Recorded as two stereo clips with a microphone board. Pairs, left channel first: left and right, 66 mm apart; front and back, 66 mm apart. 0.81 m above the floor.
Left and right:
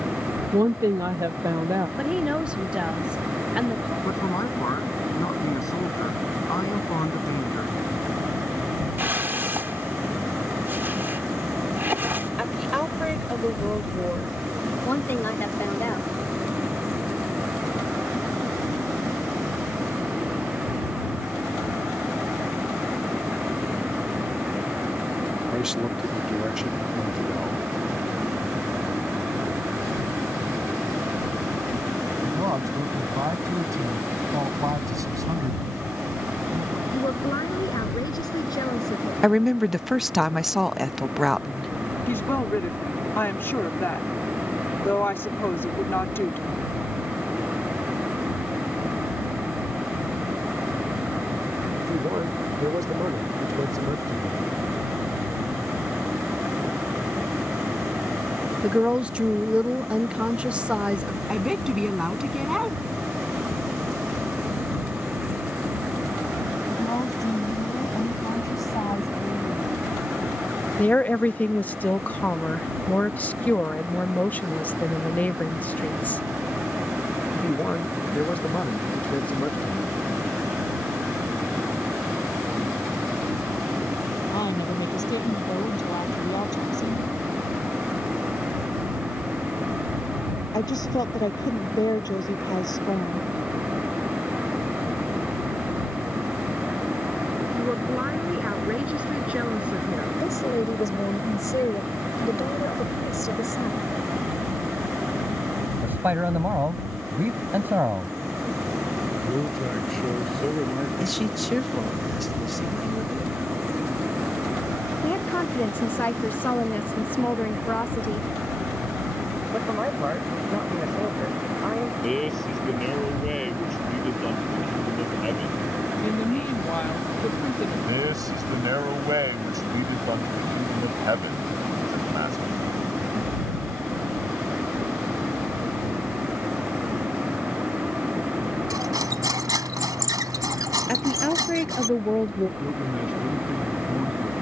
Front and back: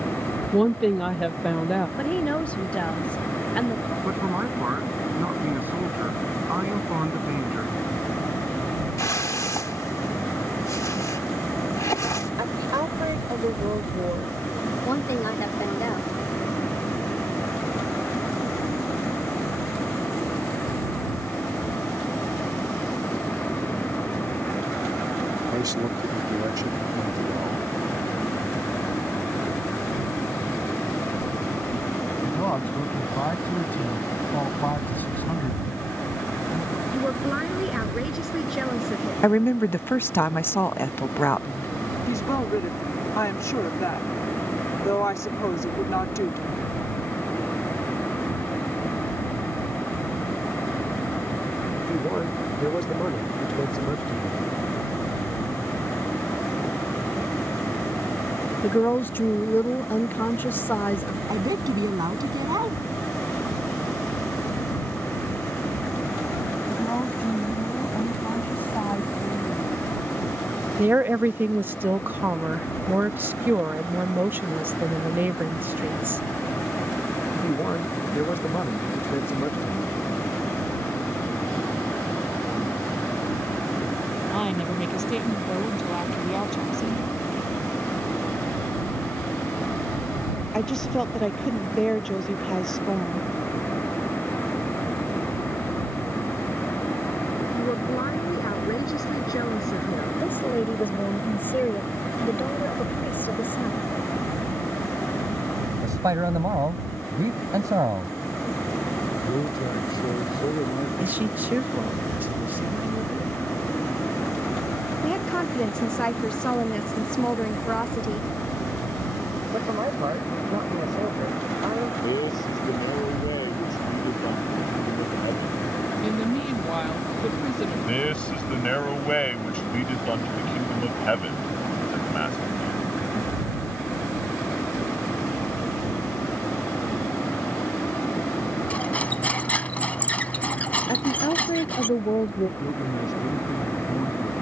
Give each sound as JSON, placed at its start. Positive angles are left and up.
{"t": 0.5, "sound": "a woman speaking", "azimuth_deg": -80}
{"t": 2.0, "sound": "a woman speaking", "azimuth_deg": -40}
{"t": 4.0, "sound": "a man speaking", "azimuth_deg": 120}
{"t": 9.0, "sound": "a whoosh", "azimuth_deg": -35}
{"t": 12.4, "sound": "a woman speaking", "azimuth_deg": -170}
{"t": 14.8, "sound": "a woman speaking", "azimuth_deg": 40}
{"t": 25.5, "sound": "a man speaking", "azimuth_deg": -170}
{"t": 32.2, "sound": "a man speaking", "azimuth_deg": -60}
{"t": 36.9, "sound": "a woman speaking", "azimuth_deg": 100}
{"t": 39.2, "sound": "a woman speaking", "azimuth_deg": -10}
{"t": 42.1, "sound": "a woman speaking", "azimuth_deg": 35}
{"t": 51.8, "sound": "a man speaking", "azimuth_deg": -75}
{"t": 58.6, "sound": "a woman speaking", "azimuth_deg": -30}
{"t": 61.3, "sound": "a woman speaking", "azimuth_deg": -170}
{"t": 66.7, "sound": "a woman speaking", "azimuth_deg": 65}
{"t": 70.8, "sound": "a woman speaking", "azimuth_deg": 140}
{"t": 77.3, "sound": "a man speaking", "azimuth_deg": 30}
{"t": 84.3, "sound": "a woman speaking", "azimuth_deg": 85}
{"t": 90.5, "sound": "a woman speaking", "azimuth_deg": 85}
{"t": 97.5, "sound": "a woman speaking", "azimuth_deg": -20}
{"t": 100.2, "sound": "a woman speaking", "azimuth_deg": 60}
{"t": 105.8, "sound": "a man speaking", "azimuth_deg": -150}
{"t": 109.2, "sound": "a man speaking", "azimuth_deg": 5}
{"t": 111.0, "sound": "a man speaking", "azimuth_deg": 180}
{"t": 115.0, "sound": "a woman speaking", "azimuth_deg": 60}
{"t": 119.5, "sound": "a man speaking", "azimuth_deg": -170}
{"t": 122.0, "sound": "a man speaking", "azimuth_deg": 5}
{"t": 126.0, "sound": "a woman speaking", "azimuth_deg": 85}
{"t": 127.9, "sound": "a man speaking", "azimuth_deg": -70}
{"t": 138.7, "sound": "cutlery clinking", "azimuth_deg": -65}
{"t": 140.9, "sound": "a woman speaking", "azimuth_deg": 15}
{"t": 142.6, "sound": "a man speaking", "azimuth_deg": -20}